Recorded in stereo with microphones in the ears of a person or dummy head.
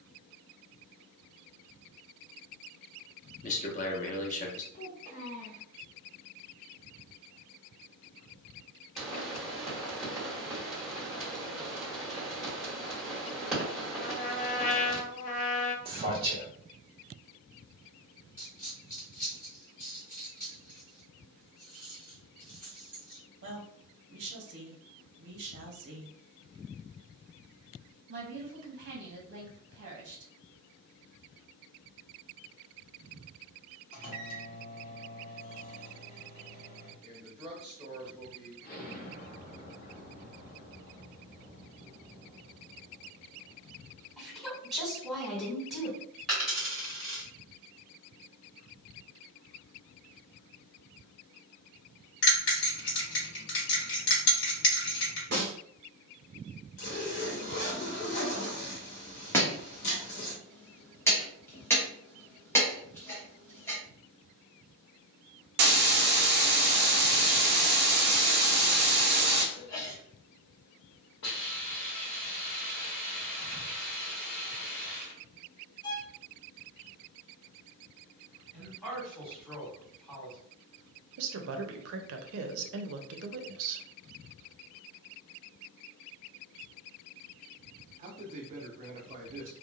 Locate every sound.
3.4 s a man speaking: 45° left (ahead or behind), 0.7 m
4.7 s a child speaking: 45° left (ahead or behind), 0.8 m
9.0 s a pop: 5° right (ahead or behind), 1.5 m
14.0 s a trumpet: 40° left (ahead or behind), 0.6 m
15.8 s a man speaking: 30° right (ahead or behind), 1.2 m
18.4 s a dropped coin: 15° left (ahead or behind), 1.2 m
23.4 s a woman speaking: 65° right (ahead or behind), 0.9 m
28.1 s a woman speaking: 70° right (ahead or behind), 1.0 m
33.9 s a microwave: 35° left (ahead or behind), 0.8 m
37.0 s a man speaking: centre (ahead or behind), 0.7 m
38.6 s an explosion: 45° left (ahead or behind), 0.9 m
44.2 s a woman speaking: 5° right (ahead or behind), 1.8 m
46.3 s a dropped coin: 5° right (ahead or behind), 1.8 m
52.2 s a bell: 65° left (ahead or behind), 1.3 m
55.3 s a snare drum: 55° right (ahead or behind), 1.6 m
56.8 s a zipper: 55° left (ahead or behind), 1.1 m
59.3 s chopping: 10° left (ahead or behind), 0.9 m
65.6 s a hiss: 55° right (ahead or behind), 0.5 m
69.5 s a sneeze: 15° left (ahead or behind), 1.1 m
71.2 s a hiss: 60° left (ahead or behind), 1.2 m
75.8 s a violin: 20° left (ahead or behind), 0.7 m
78.5 s a man speaking: centre (ahead or behind), 1.7 m
81.2 s a woman speaking: 70° right (ahead or behind), 0.5 m
88.0 s a man speaking: 45° right (ahead or behind), 0.7 m